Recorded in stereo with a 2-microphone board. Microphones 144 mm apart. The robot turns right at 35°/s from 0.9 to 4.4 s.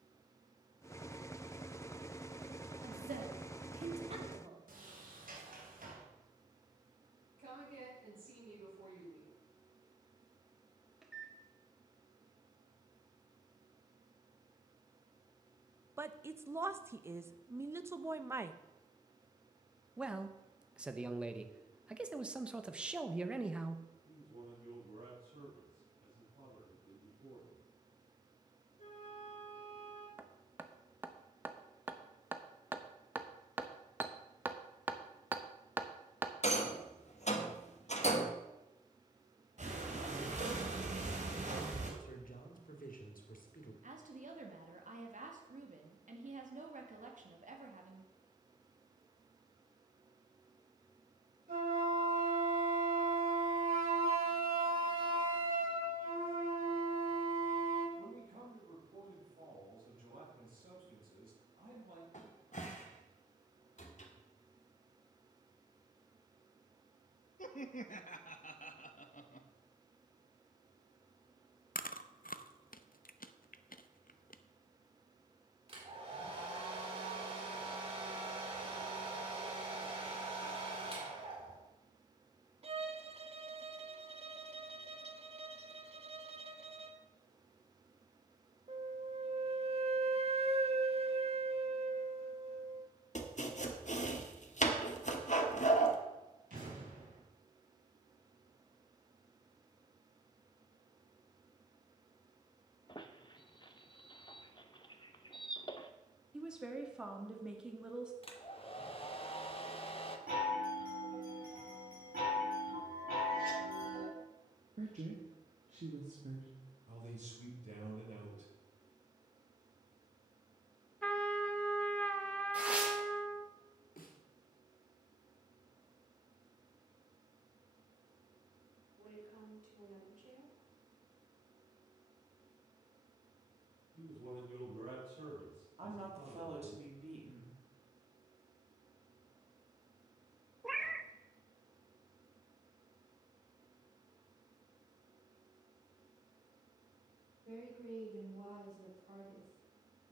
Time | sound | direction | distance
2.8 | a woman speaking | 80° right | 2 m
4.7 | a sliding door | 75° right (ahead or behind) | 2.5 m
7.4 | a woman speaking | 85° right | 5.5 m
11.0 | a microwave | 5° right (ahead or behind) | 1.7 m
16.0 | a woman speaking | 20° right (ahead or behind) | 0.6 m
20.0 | a man speaking | 5° right (ahead or behind) | 0.8 m
24.1 | a man speaking | 80° right | 5 m
28.8 | a flute | 50° left (ahead or behind) | 2.5 m
30.2 | hammering | 15° right (ahead or behind) | 0.8 m
36.4 | a rattle | 50° left (ahead or behind) | 1.2 m
39.6 | breathing | 55° right (ahead or behind) | 2.5 m
42.0 | a man speaking | 75° left (ahead or behind) | 2 m
43.8 | a woman speaking | 60° right (ahead or behind) | 1.7 m
51.5 | a flute | 85° right | 6 m
58.0 | a man speaking | 80° right | 6 m
62.1 | a cupboard door | 55° left (ahead or behind) | 1.6 m
67.4 | laughter | 65° left (ahead or behind) | 1.1 m
71.8 | chewing | 80° left | 0.6 m
75.7 | a hair dryer | 45° right (ahead or behind) | 3.5 m
82.6 | a violin | 45° right (ahead or behind) | 0.6 m
88.7 | a flute | 45° right (ahead or behind) | 0.8 m
93.2 | chopping | 55° left (ahead or behind) | 1.3 m
96.5 | an explosion | 75° right (ahead or behind) | 5 m
102.9 | a squeak | 35° left (ahead or behind) | 0.7 m
106.3 | a woman speaking | 5° right (ahead or behind) | 1.8 m
108.2 | a hair dryer | 45° left (ahead or behind) | 1.1 m
110.3 | a chime | 80° right | 6 m
114.8 | a woman speaking | 55° right (ahead or behind) | 1.5 m
116.9 | a man speaking | 55° right (ahead or behind) | 3.5 m
121.0 | a trumpet | 10° left (ahead or behind) | 0.7 m
122.5 | tearing paper | 10° right (ahead or behind) | 2 m
124.0 | a snare drum | 80° left | 1.9 m
129.0 | a woman speaking | 65° right (ahead or behind) | 4 m
133.9 | a man speaking | 70° right (ahead or behind) | 5 m
135.8 | a woman speaking | 50° right (ahead or behind) | 2.5 m
140.6 | a cat meowing | centre (ahead or behind) | 0.6 m
147.4 | a woman speaking | 85° right | 4 m